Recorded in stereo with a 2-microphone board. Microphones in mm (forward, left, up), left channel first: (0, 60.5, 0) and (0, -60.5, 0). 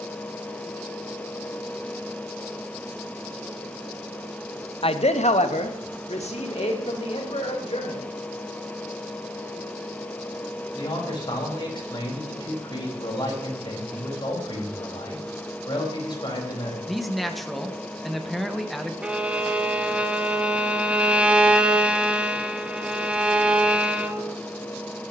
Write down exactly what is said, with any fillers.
I did, however, receive aid from the Emperor of Germany. The author solemnly explained that the two creeds were alike in thinking, which all creeds were alike, or else he described them as these natural and apparently adequate.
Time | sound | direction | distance
4.8 | a man speaking | 50° left (ahead or behind) | 0.7 m
10.8 | a man speaking | 40° left (ahead or behind) | 4 m
16.9 | a man speaking | centre (ahead or behind) | 1.1 m
19.0 | a violin | 10° right (ahead or behind) | 0.8 m